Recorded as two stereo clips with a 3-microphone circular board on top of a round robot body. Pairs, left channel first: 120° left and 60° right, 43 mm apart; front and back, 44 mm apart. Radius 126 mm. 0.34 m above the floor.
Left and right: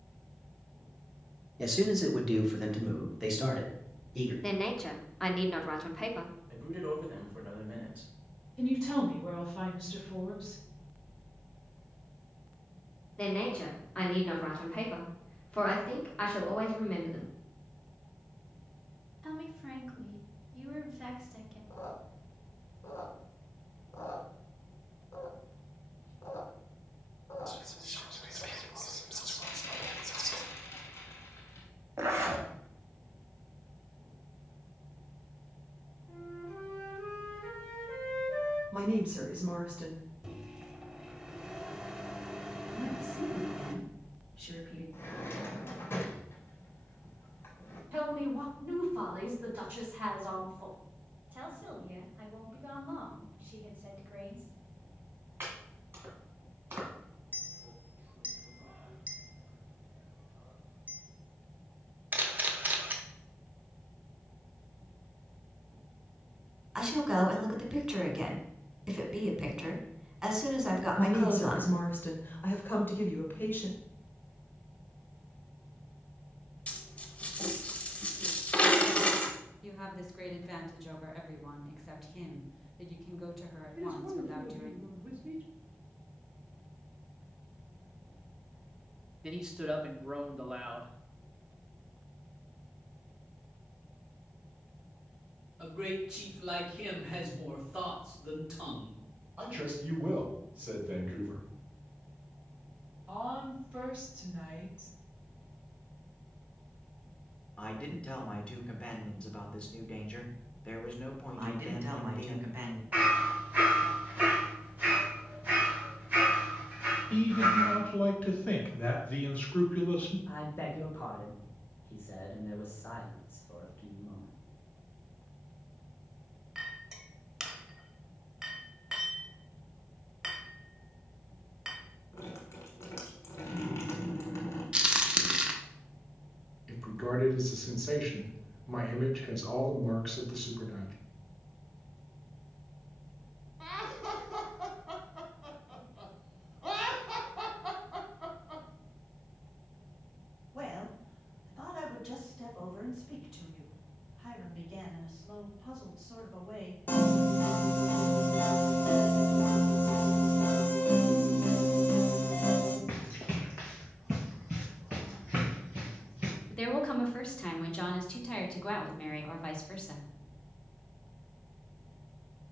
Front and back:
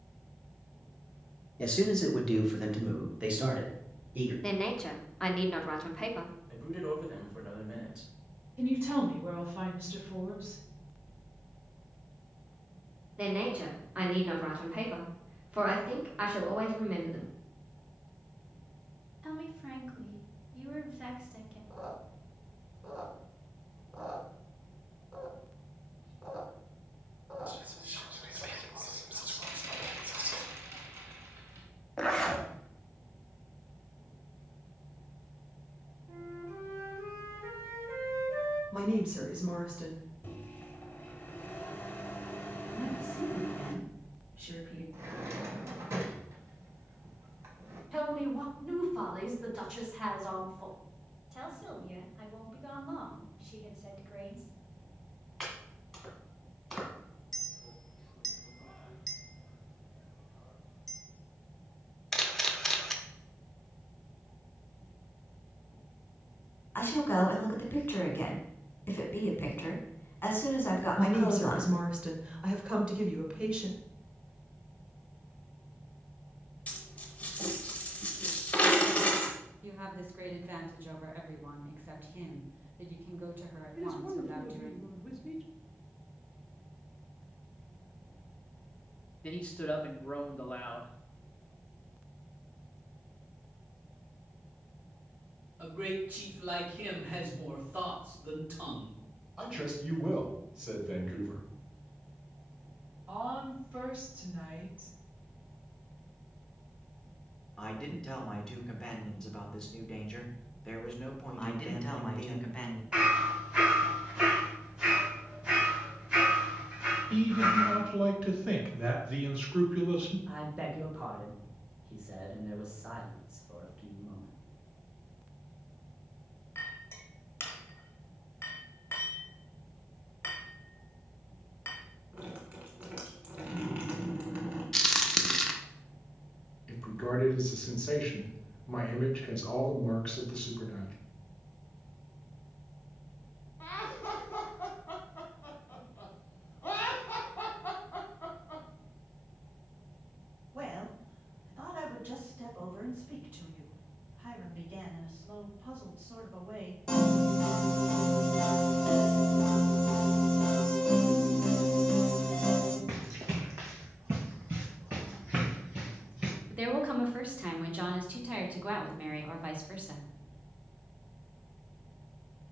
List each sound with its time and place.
1.6 s a man speaking: 10° left, 1.2 m; by 4.3 s 145° right, 1.7 m
4.4 s a woman speaking: 50° left, 0.9 m
6.5 s a man speaking: 110° right, 2 m
8.6 s a woman speaking: 150° right, 2.0 m
13.2 s a woman speaking: 160° left, 1.4 m
19.2 s a woman speaking: 130° right, 1.6 m
21.7 s a squeak: 100° left, 0.8 m
27.5 s whispering: 160° right, 1.0 m
29.4 s a rattle: 145° left, 0.9 m
32.0 s a zipper: 80° right, 0.6 m
36.1 s a flute: 160° right, 0.9 m
38.7 s a woman speaking: 115° right, 2.5 m
40.2 s a microwave: 10° left, 1.3 m
42.7 s a woman speaking: 150° right, 2.5 m
44.9 s a drawer: 155° left, 0.9 m
47.9 s a woman speaking: 115° right, 3 m
51.3 s a woman speaking: 105° right, 2.0 m
55.4 s chopping: 90° right, 1.5 m
57.3 s a clink: 85° right, 0.9 m
62.1 s a camera shutter: 80° right, 0.8 m
66.8 s a woman speaking: 15° left, 1.4 m
71.0 s a woman speaking: 125° left, 1.4 m
76.7 s a dropped coin: 60° left, 0.7 m
79.6 s a woman speaking: 145° right, 1.5 m
83.8 s a man speaking: 100° right, 1.1 m
89.2 s a man speaking: straight ahead, 0.9 m
95.6 s a man speaking: 135° right, 2.5 m
99.4 s a man speaking: 110° right, 2 m
103.1 s a woman speaking: 125° right, 2.5 m
107.6 s a man speaking: 75° left, 1.0 m
111.4 s a man speaking: 70° right, 1.3 m
112.9 s hammering: 115° right, 2 m
117.1 s a man speaking: 155° left, 1.3 m
120.3 s a man speaking: 110° left, 1.7 m
126.5 s a clink: 15° left, 1.0 m
132.1 s dripping: 125° left, 1.0 m
134.7 s a crack: 70° right, 0.8 m
136.7 s a man speaking: 45° left, 1.6 m
143.6 s laughter: 20° left, 1.3 m
150.5 s a woman speaking: 140° right, 2.5 m
156.9 s a piano: 75° left, 0.7 m
162.9 s running footsteps: 175° left, 1.2 m; by 166.3 s 110° right, 2 m
166.5 s a woman speaking: 170° left, 1.3 m